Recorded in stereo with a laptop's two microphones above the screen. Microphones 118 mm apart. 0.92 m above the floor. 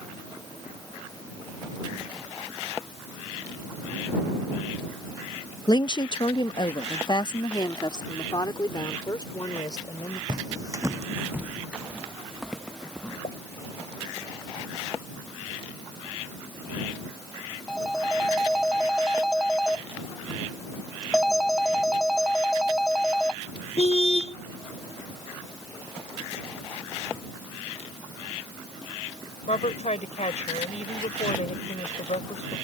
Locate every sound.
5.7 s a woman speaking: 35° left (ahead or behind)
10.3 s footsteps: 40° right (ahead or behind); by 13.1 s centre (ahead or behind)
13.2 s a pop: 85° left
17.7 s a phone ringing: centre (ahead or behind)
23.8 s a car horn: 60° left (ahead or behind)
29.5 s a woman speaking: 75° left (ahead or behind)